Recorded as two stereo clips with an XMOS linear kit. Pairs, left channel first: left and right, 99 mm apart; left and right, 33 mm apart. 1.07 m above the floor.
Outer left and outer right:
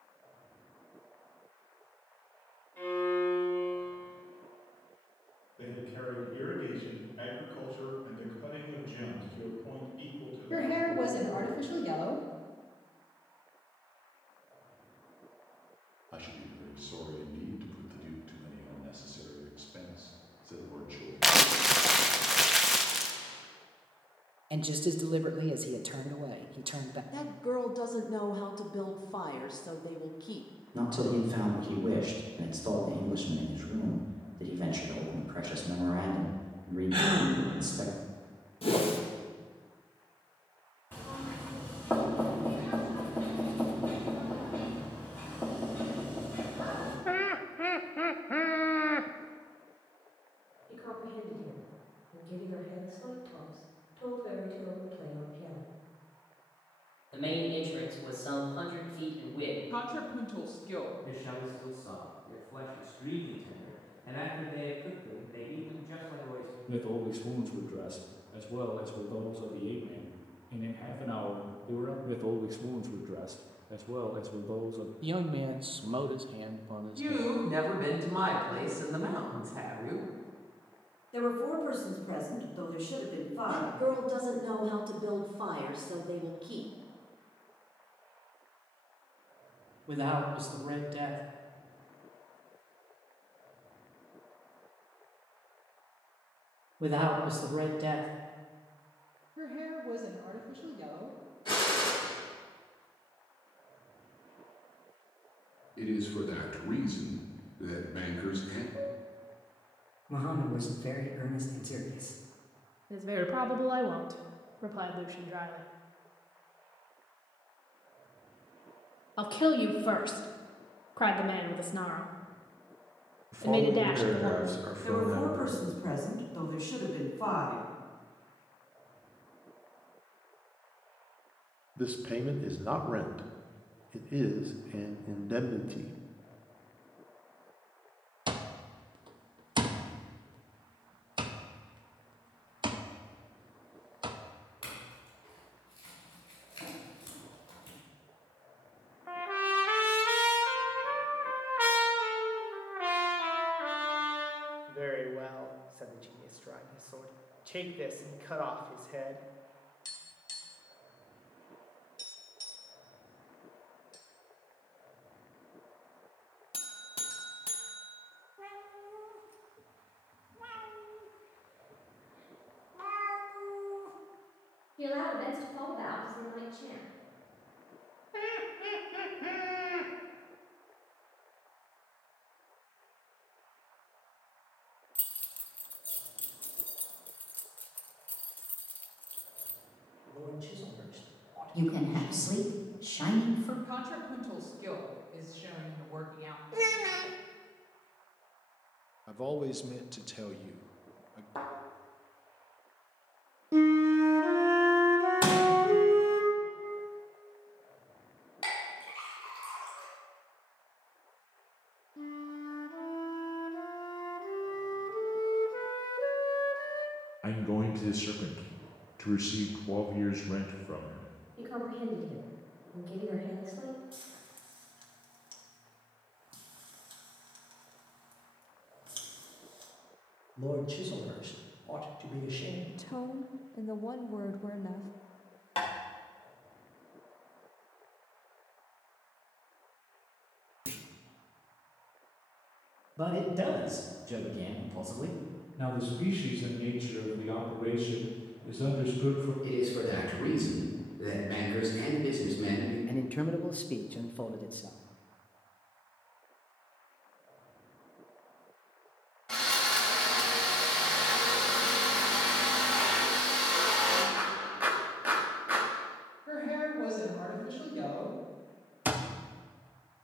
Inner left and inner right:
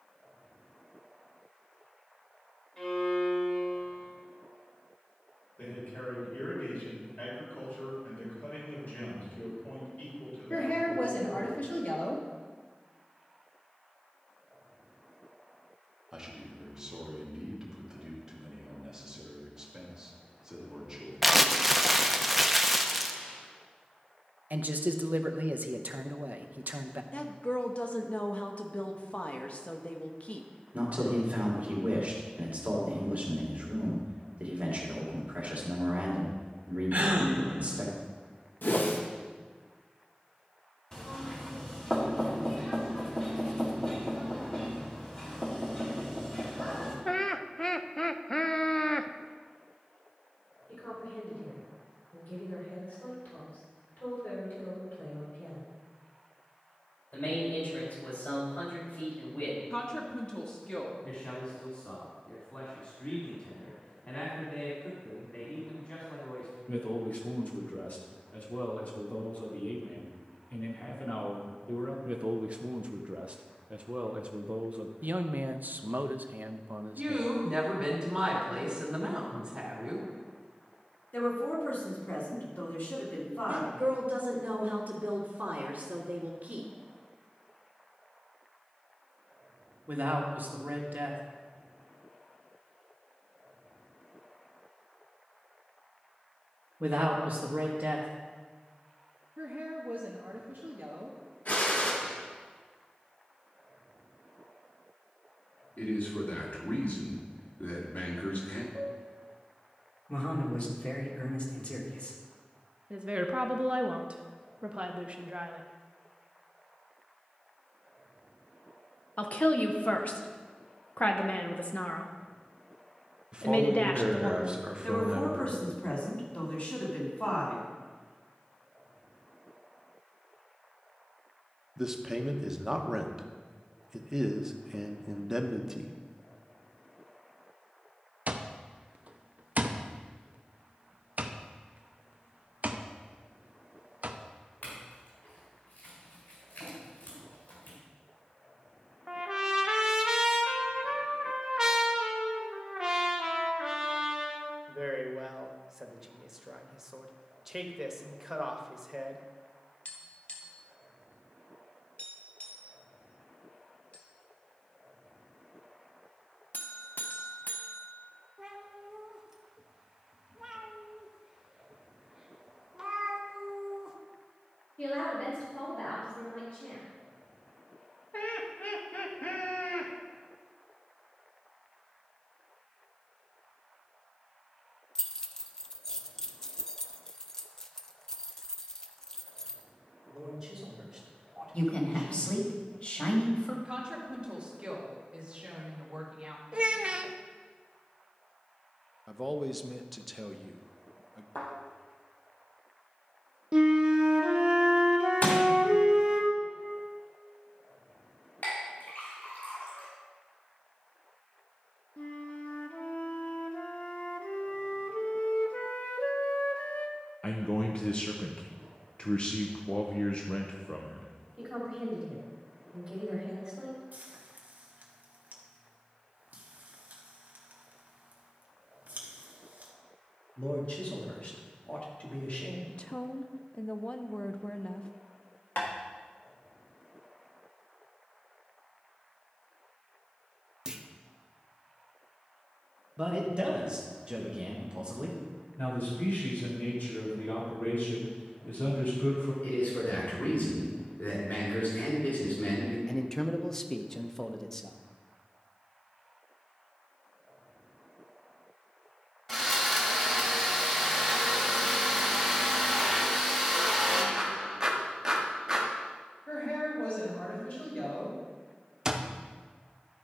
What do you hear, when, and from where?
2.8 s a violin: 25° left (ahead or behind), 1.4 m
5.6 s a man speaking: 75° left (ahead or behind), 4.5 m
10.5 s a woman speaking: 70° left (ahead or behind), 2 m
16.1 s a man speaking: 15° right (ahead or behind), 2 m
21.2 s crumpling: centre (ahead or behind), 0.6 m
24.5 s a man speaking: 65° right (ahead or behind), 0.6 m
27.1 s a woman speaking: 45° left (ahead or behind), 0.9 m
30.7 s a man speaking: 50° right (ahead or behind), 2 m
36.9 s a gasp: 70° right (ahead or behind), 1.6 m
38.6 s a whoosh: 80° left, 0.8 m
40.9 s knocking: 25° left (ahead or behind), 2.5 m
47.0 s laughter: 20° left (ahead or behind), 0.5 m
50.7 s a woman speaking: 80° left, 4.5 m
57.1 s a man speaking: 80° left, 4 m
59.7 s a woman speaking: 45° left (ahead or behind), 1.1 m
61.0 s a man speaking: 45° left (ahead or behind), 2 m
66.7 s a man speaking: 60° left (ahead or behind), 2 m
72.0 s a man speaking: 40° right (ahead or behind), 0.5 m
75.0 s a man speaking: 70° right (ahead or behind), 0.5 m
76.9 s a woman speaking: 25° right (ahead or behind), 3 m
81.1 s a woman speaking: 80° left, 3 m
83.5 s a woman speaking: 80° right, 1.9 m
89.9 s a man speaking: 80° right, 1.4 m
96.8 s a man speaking: 85° right, 1.1 m
99.4 s a woman speaking: 80° right, 1.2 m
101.5 s a gunshot: 60° left (ahead or behind), 1.7 m
105.8 s a man speaking: 70° left (ahead or behind), 2 m
108.7 s a piano: 40° right (ahead or behind), 1.0 m
110.1 s a man speaking: 50° left (ahead or behind), 1.7 m
112.9 s a woman speaking: 35° right (ahead or behind), 0.8 m
119.2 s a woman speaking: 55° left (ahead or behind), 0.9 m
123.3 s a man speaking: 30° right (ahead or behind), 1.1 m
124.8 s a woman speaking: 50° left (ahead or behind), 2.5 m
131.8 s a man speaking: 15° right (ahead or behind), 0.8 m
138.3 s an alarm clock: 55° right (ahead or behind), 0.6 m
144.6 s a clink: 70° left (ahead or behind), 3.5 m
149.1 s a trumpet: 15° right (ahead or behind), 0.8 m
154.7 s a man speaking: 15° right (ahead or behind), 1.0 m
159.8 s tapping: 50° left (ahead or behind), 1.2 m
166.5 s a buzzer: 75° left (ahead or behind), 0.8 m
168.4 s a cat meowing: 20° right (ahead or behind), 1.1 m
174.8 s a woman speaking: 65° left (ahead or behind), 3 m
178.1 s laughter: 60° left (ahead or behind), 1.4 m
184.9 s keys jangling: 15° left (ahead or behind), 0.5 m
190.1 s a man speaking: 5° right (ahead or behind), 3 m
191.5 s a woman speaking: 40° left (ahead or behind), 1.8 m
193.7 s a woman speaking: 35° right (ahead or behind), 1.8 m
196.5 s a child speaking: 40° right (ahead or behind), 0.7 m
199.1 s a man speaking: centre (ahead or behind), 0.5 m
201.3 s a thud: 70° left (ahead or behind), 3.5 m
203.5 s a flute: 25° right (ahead or behind), 0.7 m
205.2 s crushing: 60° left (ahead or behind), 1.9 m
208.4 s a clink: 70° left (ahead or behind), 4.5 m
212.0 s a flute: 50° left (ahead or behind), 0.7 m
217.2 s a man speaking: 35° left (ahead or behind), 0.6 m
221.4 s a woman speaking: 30° right (ahead or behind), 3 m
223.9 s frying: 60° right (ahead or behind), 1.3 m
230.4 s a man speaking: 50° left (ahead or behind), 1.9 m
232.7 s a woman speaking: 40° left (ahead or behind), 0.5 m
235.6 s tapping: 80° left, 1.6 m
240.7 s a clunk: 20° right (ahead or behind), 0.7 m
243.0 s a man speaking: 30° right (ahead or behind), 1.4 m
245.6 s a man speaking: 80° left, 3.5 m
249.4 s a man speaking: 65° left (ahead or behind), 3.5 m
252.9 s a man speaking: 15° left (ahead or behind), 0.7 m
259.3 s sawing: 10° left (ahead or behind), 2.5 m
264.1 s a clap: 15° right (ahead or behind), 1.4 m
266.3 s a woman speaking: 60° left (ahead or behind), 3.5 m
268.9 s an alarm clock: 20° right (ahead or behind), 0.7 m